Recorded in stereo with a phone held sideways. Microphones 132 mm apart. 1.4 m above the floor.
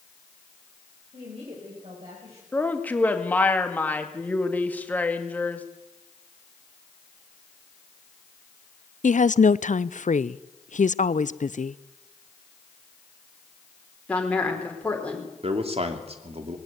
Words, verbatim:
We immediately fell back. True to admire my beauty, strangers. He has no time free. He is always busy. John Merrick of Portland. There was silence on the little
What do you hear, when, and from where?
1.1 s a woman speaking: 50° right (ahead or behind), 5.5 m; by 2.4 s 45° right (ahead or behind), 7 m
2.5 s a woman speaking: 10° left (ahead or behind), 2 m
9.0 s a woman speaking: 70° left (ahead or behind), 0.6 m
14.1 s a woman speaking: 10° left (ahead or behind), 5 m
15.4 s a man speaking: 50° right (ahead or behind), 2.5 m